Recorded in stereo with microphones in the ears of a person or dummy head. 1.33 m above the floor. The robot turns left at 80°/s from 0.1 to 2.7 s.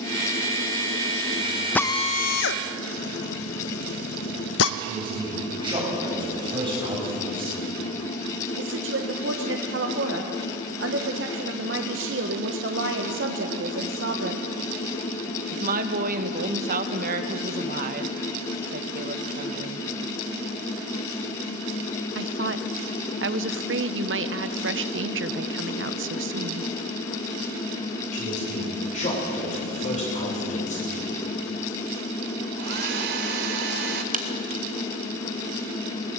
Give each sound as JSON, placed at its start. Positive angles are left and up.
{"t": 1.8, "sound": "a drill", "side_deg": 5, "distance_m": 0.8}
{"t": 4.8, "sound": "a man speaking", "side_deg": -30, "distance_m": 9.5}
{"t": 8.6, "sound": "a woman speaking", "side_deg": -65, "distance_m": 1.3}
{"t": 15.5, "sound": "a woman speaking", "side_deg": -45, "distance_m": 1.4}
{"t": 22.1, "sound": "a woman speaking", "side_deg": -60, "distance_m": 1.0}
{"t": 28.1, "sound": "a man speaking", "side_deg": 35, "distance_m": 6.0}
{"t": 32.6, "sound": "a hair dryer", "side_deg": -55, "distance_m": 1.5}
{"t": 34.1, "sound": "a crack", "side_deg": -45, "distance_m": 1.5}